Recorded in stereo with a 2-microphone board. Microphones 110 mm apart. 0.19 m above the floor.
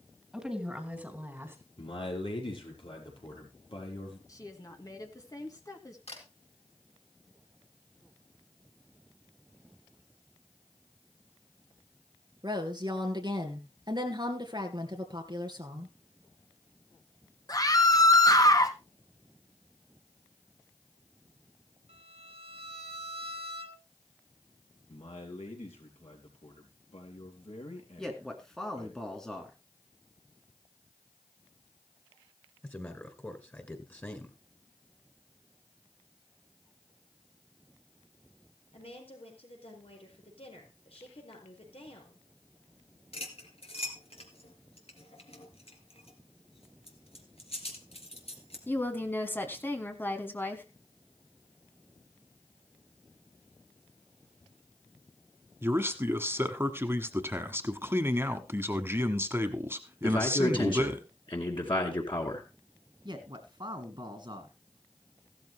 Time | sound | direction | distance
0.3 | a woman speaking | 5° right (ahead or behind) | 1.9 m
1.8 | a man speaking | 55° left (ahead or behind) | 5 m
4.3 | a woman speaking | 35° left (ahead or behind) | 2.0 m
6.1 | a camera shutter | 70° left (ahead or behind) | 4.5 m
12.4 | a woman speaking | 40° right (ahead or behind) | 3 m
17.5 | a scream | 35° left (ahead or behind) | 1.3 m
21.9 | a violin | 70° right (ahead or behind) | 1.8 m
24.9 | a man speaking | 70° left (ahead or behind) | 3.5 m
28.0 | a man speaking | 5° left (ahead or behind) | 2.5 m
32.6 | a man speaking | 20° left (ahead or behind) | 1.7 m
38.7 | a woman speaking | 65° left (ahead or behind) | 5 m
43.1 | cutlery clinking | 65° left (ahead or behind) | 2 m
48.7 | a woman speaking | 20° left (ahead or behind) | 1.5 m
55.6 | a man speaking | 20° right (ahead or behind) | 1.3 m
60.0 | a man speaking | 45° left (ahead or behind) | 2.5 m
63.0 | a man speaking | 45° right (ahead or behind) | 2 m